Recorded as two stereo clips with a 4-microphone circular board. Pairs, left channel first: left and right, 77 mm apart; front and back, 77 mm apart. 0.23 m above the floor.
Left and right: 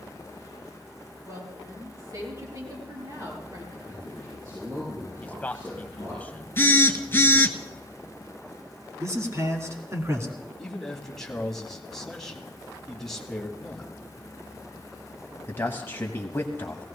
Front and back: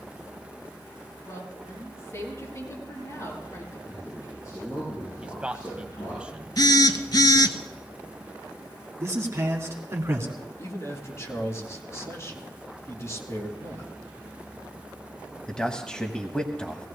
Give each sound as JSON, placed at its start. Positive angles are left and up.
{"t": 1.2, "sound": "a woman speaking", "azimuth_deg": -50, "distance_m": 5.5}
{"t": 3.9, "sound": "a man speaking", "azimuth_deg": -45, "distance_m": 7.5}
{"t": 5.2, "sound": "a man speaking", "azimuth_deg": 125, "distance_m": 1.0}
{"t": 6.6, "sound": "a phone buzzing", "azimuth_deg": 30, "distance_m": 0.8}
{"t": 9.0, "sound": "a man speaking", "azimuth_deg": -135, "distance_m": 2.0}
{"t": 10.6, "sound": "a man speaking", "azimuth_deg": 10, "distance_m": 1.9}
{"t": 15.5, "sound": "a man speaking", "azimuth_deg": 65, "distance_m": 1.0}